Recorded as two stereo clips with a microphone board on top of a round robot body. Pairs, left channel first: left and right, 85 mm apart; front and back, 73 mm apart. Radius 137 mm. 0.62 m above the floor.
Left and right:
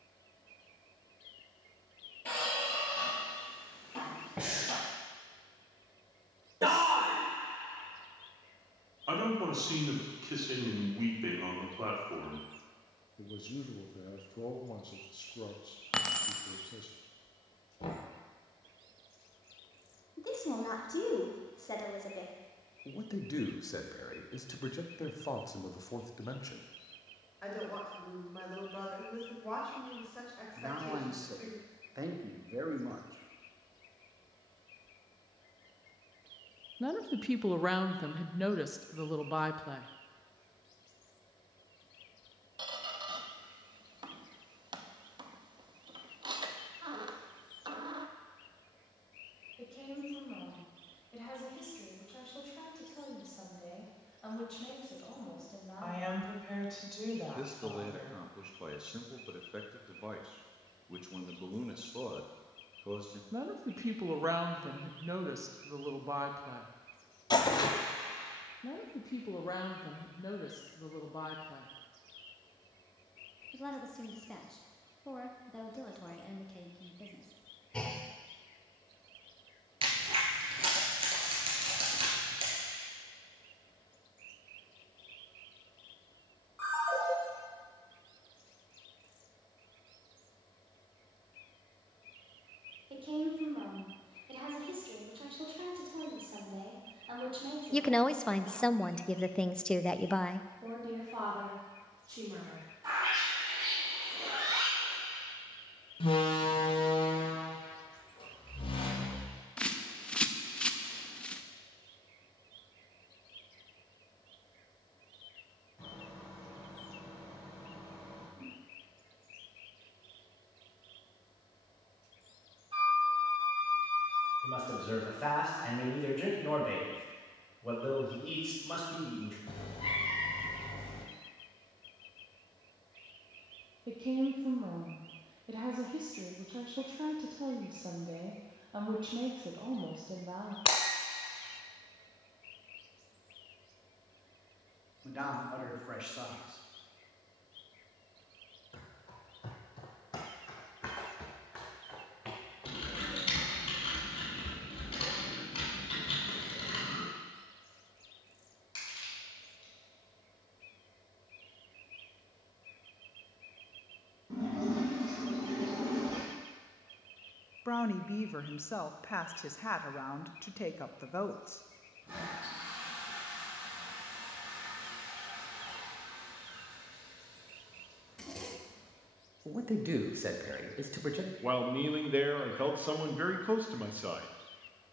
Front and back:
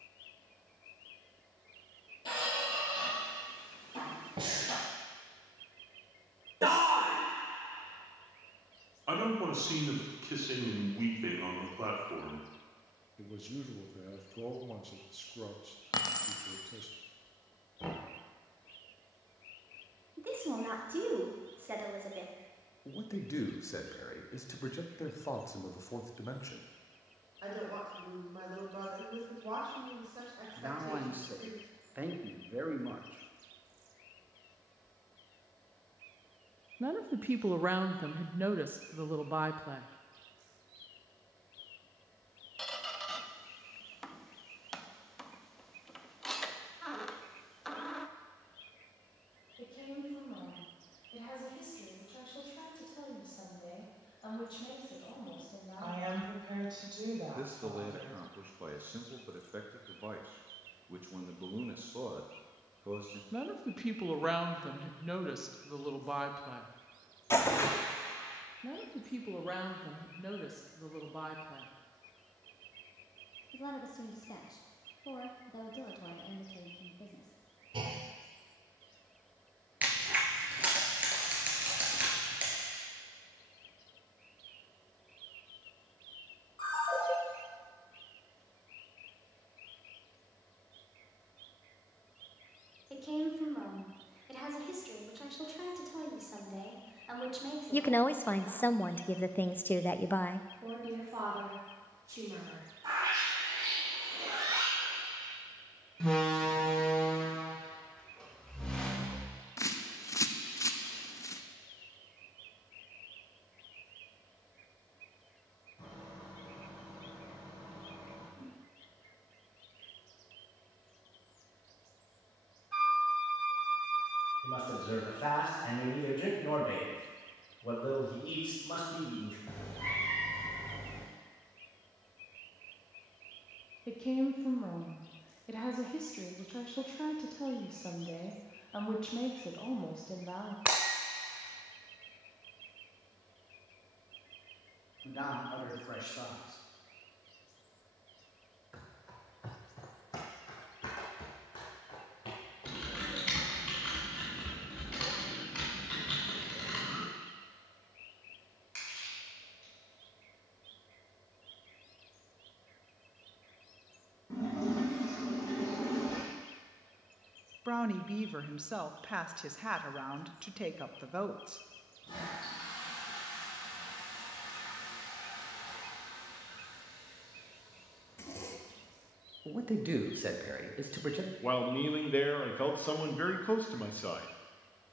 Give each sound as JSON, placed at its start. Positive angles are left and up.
{"t": 2.2, "sound": "a squeak", "azimuth_deg": 20, "distance_m": 4.5}
{"t": 4.4, "sound": "breathing", "azimuth_deg": -170, "distance_m": 0.9}
{"t": 6.6, "sound": "a shout", "azimuth_deg": -135, "distance_m": 2.5}
{"t": 9.1, "sound": "a man speaking", "azimuth_deg": -130, "distance_m": 2.0}
{"t": 13.2, "sound": "a man speaking", "azimuth_deg": 90, "distance_m": 1.0}
{"t": 15.9, "sound": "keys jangling", "azimuth_deg": 10, "distance_m": 0.8}
{"t": 17.8, "sound": "knocking", "azimuth_deg": 85, "distance_m": 1.5}
{"t": 20.2, "sound": "a woman speaking", "azimuth_deg": 120, "distance_m": 1.7}
{"t": 22.9, "sound": "a man speaking", "azimuth_deg": 45, "distance_m": 1.0}
{"t": 27.4, "sound": "a woman speaking", "azimuth_deg": 175, "distance_m": 1.9}
{"t": 30.6, "sound": "a man speaking", "azimuth_deg": -120, "distance_m": 1.3}
{"t": 36.8, "sound": "a woman speaking", "azimuth_deg": 180, "distance_m": 0.6}
{"t": 42.6, "sound": "a squeak", "azimuth_deg": -85, "distance_m": 0.7}
{"t": 49.6, "sound": "a woman speaking", "azimuth_deg": 5, "distance_m": 3.5}
{"t": 55.8, "sound": "a woman speaking", "azimuth_deg": -175, "distance_m": 2.0}
{"t": 57.4, "sound": "a man speaking", "azimuth_deg": -160, "distance_m": 1.1}
{"t": 63.3, "sound": "a woman speaking", "azimuth_deg": -100, "distance_m": 1.2}
{"t": 67.3, "sound": "tearing paper", "azimuth_deg": 55, "distance_m": 1.2}
{"t": 68.6, "sound": "a woman speaking", "azimuth_deg": 90, "distance_m": 1.0}
{"t": 73.5, "sound": "a woman speaking", "azimuth_deg": 5, "distance_m": 1.2}
{"t": 77.7, "sound": "a clunk", "azimuth_deg": 170, "distance_m": 0.6}
{"t": 79.8, "sound": "a crack", "azimuth_deg": -110, "distance_m": 2.0}
{"t": 86.6, "sound": "a ringtone", "azimuth_deg": 15, "distance_m": 4.0}
{"t": 92.9, "sound": "a woman speaking", "azimuth_deg": -90, "distance_m": 2.0}
{"t": 97.7, "sound": "a woman speaking", "azimuth_deg": 20, "distance_m": 0.6}
{"t": 100.6, "sound": "a woman speaking", "azimuth_deg": -130, "distance_m": 1.7}
{"t": 102.8, "sound": "a bird", "azimuth_deg": -140, "distance_m": 3.0}
{"t": 106.0, "sound": "a door slam", "azimuth_deg": 80, "distance_m": 1.4}
{"t": 109.6, "sound": "a bird", "azimuth_deg": 15, "distance_m": 0.8}
{"t": 115.8, "sound": "a microwave", "azimuth_deg": 35, "distance_m": 5.0}
{"t": 118.3, "sound": "a whoosh", "azimuth_deg": -75, "distance_m": 3.0}
{"t": 122.7, "sound": "a flute", "azimuth_deg": -85, "distance_m": 5.0}
{"t": 124.4, "sound": "a man speaking", "azimuth_deg": 5, "distance_m": 4.5}
{"t": 129.5, "sound": "a cat meowing", "azimuth_deg": 70, "distance_m": 1.0}
{"t": 133.9, "sound": "a woman speaking", "azimuth_deg": -80, "distance_m": 1.0}
{"t": 140.7, "sound": "breaking glass", "azimuth_deg": 105, "distance_m": 1.8}
{"t": 145.0, "sound": "a man speaking", "azimuth_deg": -10, "distance_m": 2.0}
{"t": 148.7, "sound": "running footsteps", "azimuth_deg": 100, "distance_m": 1.4}
{"t": 152.7, "sound": "typing on a keyboard", "azimuth_deg": 75, "distance_m": 2.5}
{"t": 158.8, "sound": "crushing", "azimuth_deg": 65, "distance_m": 3.5}
{"t": 164.3, "sound": "a splash", "azimuth_deg": -50, "distance_m": 3.0}
{"t": 167.7, "sound": "a woman speaking", "azimuth_deg": 115, "distance_m": 0.7}
{"t": 172.0, "sound": "a toilet flushing", "azimuth_deg": -15, "distance_m": 3.5}
{"t": 178.1, "sound": "a zipper", "azimuth_deg": 10, "distance_m": 1.1}
{"t": 179.4, "sound": "a man speaking", "azimuth_deg": -130, "distance_m": 1.2}
{"t": 181.4, "sound": "a man speaking", "azimuth_deg": -40, "distance_m": 1.0}